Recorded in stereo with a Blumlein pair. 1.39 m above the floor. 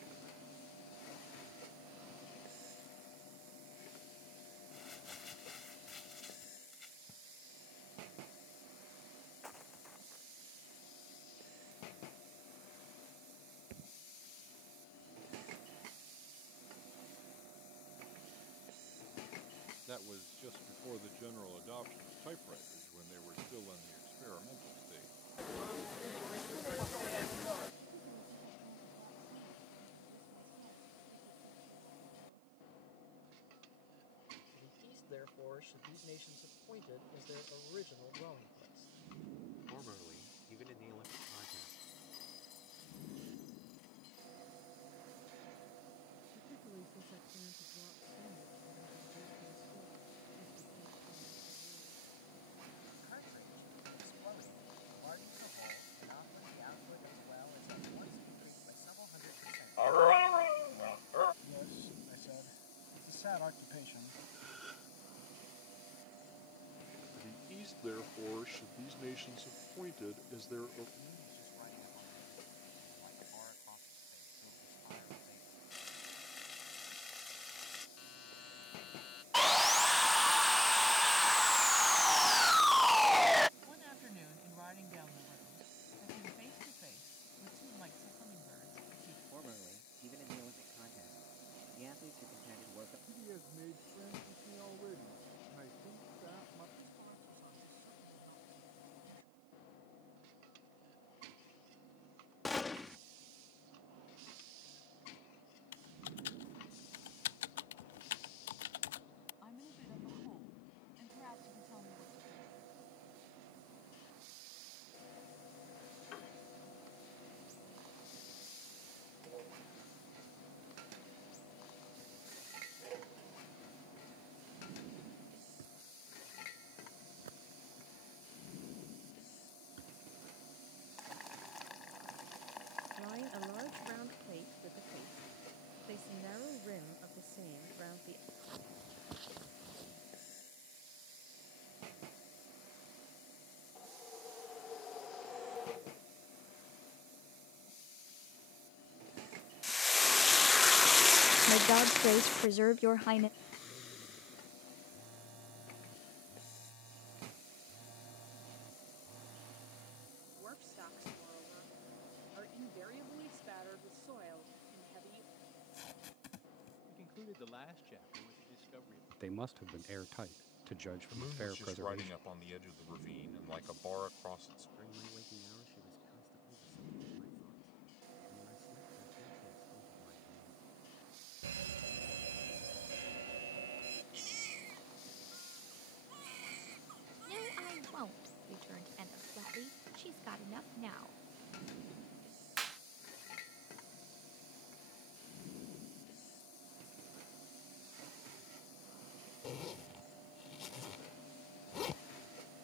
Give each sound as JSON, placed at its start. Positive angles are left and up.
{"t": 4.7, "sound": "crumpling", "azimuth_deg": 15}
{"t": 9.4, "sound": "footsteps", "azimuth_deg": 0}
{"t": 13.7, "sound": "a thud", "azimuth_deg": -45}
{"t": 19.9, "sound": "a man speaking", "azimuth_deg": -25}
{"t": 25.4, "sound": "frying", "azimuth_deg": 15}
{"t": 27.8, "sound": "a woman speaking", "azimuth_deg": -65}
{"t": 34.5, "sound": "a man speaking", "azimuth_deg": 55}
{"t": 39.7, "sound": "a man speaking", "azimuth_deg": 30}
{"t": 41.0, "sound": "dishes clattering", "azimuth_deg": 35}
{"t": 46.4, "sound": "a woman speaking", "azimuth_deg": -10}
{"t": 53.0, "sound": "a man speaking", "azimuth_deg": 65}
{"t": 59.8, "sound": "a dog barking", "azimuth_deg": 60}
{"t": 61.4, "sound": "a man speaking", "azimuth_deg": 65}
{"t": 64.3, "sound": "a gasp", "azimuth_deg": -10}
{"t": 67.2, "sound": "a man speaking", "azimuth_deg": 0}
{"t": 71.0, "sound": "a man speaking", "azimuth_deg": 60}
{"t": 75.7, "sound": "frying", "azimuth_deg": 10}
{"t": 78.0, "sound": "a buzzer", "azimuth_deg": 30}
{"t": 79.3, "sound": "sawing", "azimuth_deg": 0}
{"t": 83.7, "sound": "a woman speaking", "azimuth_deg": -10}
{"t": 89.3, "sound": "a man speaking", "azimuth_deg": -25}
{"t": 93.1, "sound": "a man speaking", "azimuth_deg": -40}
{"t": 96.8, "sound": "a man speaking", "azimuth_deg": -70}
{"t": 102.5, "sound": "a gunshot", "azimuth_deg": 10}
{"t": 105.7, "sound": "typing on a keyboard", "azimuth_deg": 55}
{"t": 109.4, "sound": "a woman speaking", "azimuth_deg": 20}
{"t": 116.1, "sound": "a piano", "azimuth_deg": 35}
{"t": 119.2, "sound": "dishes clattering", "azimuth_deg": -35}
{"t": 125.6, "sound": "a thud", "azimuth_deg": -60}
{"t": 131.0, "sound": "boiling", "azimuth_deg": 10}
{"t": 133.0, "sound": "a woman speaking", "azimuth_deg": -50}
{"t": 138.3, "sound": "scissors", "azimuth_deg": -25}
{"t": 143.8, "sound": "a whoosh", "azimuth_deg": 20}
{"t": 149.6, "sound": "frying", "azimuth_deg": 10}
{"t": 151.5, "sound": "a woman speaking", "azimuth_deg": 50}
{"t": 153.4, "sound": "snoring", "azimuth_deg": 25}
{"t": 154.9, "sound": "a phone buzzing", "azimuth_deg": -30}
{"t": 160.4, "sound": "a woman speaking", "azimuth_deg": -45}
{"t": 165.4, "sound": "tape being pulled", "azimuth_deg": 35}
{"t": 166.9, "sound": "a man speaking", "azimuth_deg": 10}
{"t": 169.1, "sound": "a man speaking", "azimuth_deg": -20}
{"t": 171.1, "sound": "a man speaking", "azimuth_deg": 30}
{"t": 174.8, "sound": "a man speaking", "azimuth_deg": 20}
{"t": 181.4, "sound": "a fire alarm", "azimuth_deg": -65}
{"t": 184.1, "sound": "a baby crying", "azimuth_deg": -45}
{"t": 187.3, "sound": "a woman speaking", "azimuth_deg": -35}
{"t": 192.6, "sound": "a clap", "azimuth_deg": -20}
{"t": 199.4, "sound": "a zipper", "azimuth_deg": 30}